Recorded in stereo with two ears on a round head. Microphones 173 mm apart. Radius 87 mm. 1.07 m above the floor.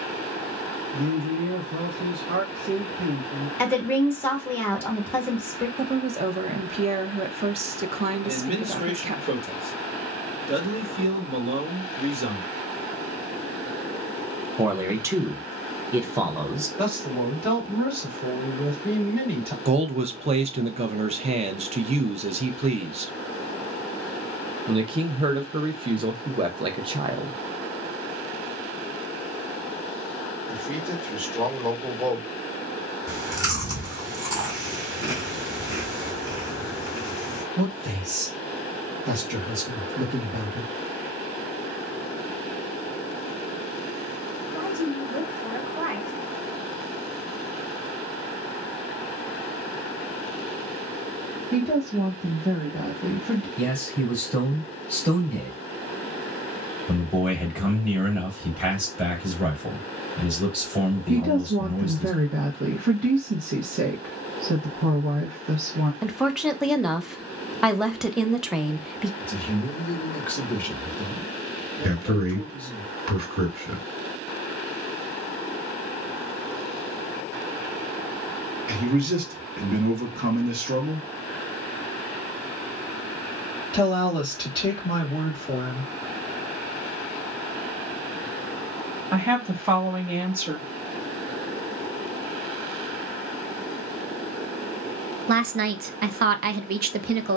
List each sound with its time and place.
0.9 s a man speaking: 55° right (ahead or behind), 0.8 m
3.6 s a woman speaking: 10° left (ahead or behind), 1.0 m
5.8 s a woman speaking: 30° right (ahead or behind), 0.6 m
8.2 s a man speaking: 35° right (ahead or behind), 1.2 m
14.6 s a man speaking: 15° right (ahead or behind), 0.6 m
16.8 s a man speaking: 15° right (ahead or behind), 2 m
19.6 s a man speaking: 30° right (ahead or behind), 0.6 m
24.7 s a man speaking: 25° right (ahead or behind), 0.6 m
30.5 s a man speaking: 10° right (ahead or behind), 1.6 m
33.1 s chewing: 20° right (ahead or behind), 1.3 m
37.6 s a man speaking: 40° right (ahead or behind), 0.9 m
44.5 s a woman speaking: 10° right (ahead or behind), 2 m
51.5 s a woman speaking: centre (ahead or behind), 0.9 m
53.6 s a man speaking: 10° left (ahead or behind), 2 m
56.9 s a man speaking: 5° right (ahead or behind), 2 m
61.1 s a woman speaking: 60° right (ahead or behind), 0.7 m
66.0 s a woman speaking: 5° right (ahead or behind), 0.5 m
69.2 s a man speaking: 10° left (ahead or behind), 1.3 m
71.8 s a man speaking: 50° right (ahead or behind), 1.5 m
78.7 s a man speaking: 50° right (ahead or behind), 1.0 m
83.7 s a woman speaking: 25° left (ahead or behind), 1.9 m
89.1 s a woman speaking: 10° right (ahead or behind), 1.1 m
95.3 s a woman speaking: 50° right (ahead or behind), 0.5 m